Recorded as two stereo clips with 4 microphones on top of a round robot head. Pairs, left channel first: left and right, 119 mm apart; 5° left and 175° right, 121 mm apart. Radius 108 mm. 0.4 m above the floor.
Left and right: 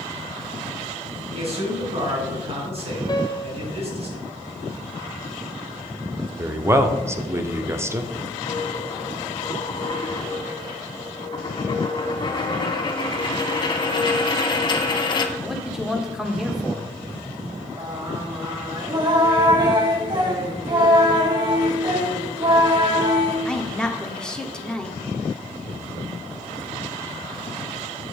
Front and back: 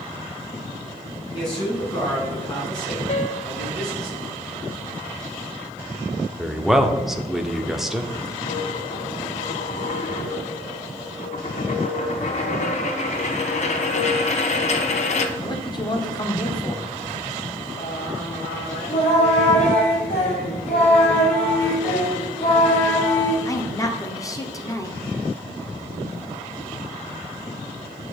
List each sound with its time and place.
1.3 s a man speaking: 55° right, 4.5 m
3.1 s a piano: 35° left, 0.8 m
6.4 s a man speaking: 90° right, 0.9 m
8.5 s a dropped coin: 40° left, 1.1 m
15.4 s a man speaking: 5° right, 1.6 m
17.8 s singing: 35° right, 2.5 m
23.4 s a woman speaking: 15° left, 1.2 m